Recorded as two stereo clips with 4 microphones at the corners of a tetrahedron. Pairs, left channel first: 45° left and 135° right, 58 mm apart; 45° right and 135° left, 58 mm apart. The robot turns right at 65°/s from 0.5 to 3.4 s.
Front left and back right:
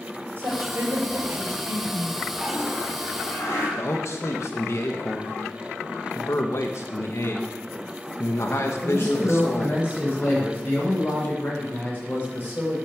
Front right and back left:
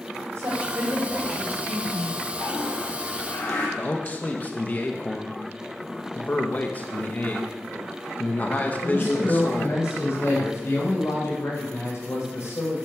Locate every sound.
0.4 s a woman speaking: 175° left, 8.5 m; by 2.2 s 75° right, 8.5 m
2.4 s a toilet flushing: 45° right, 6.5 m; by 3.7 s 20° left, 6.5 m
3.8 s a man speaking: 10° left, 1.4 m
8.8 s a man speaking: 5° right, 7 m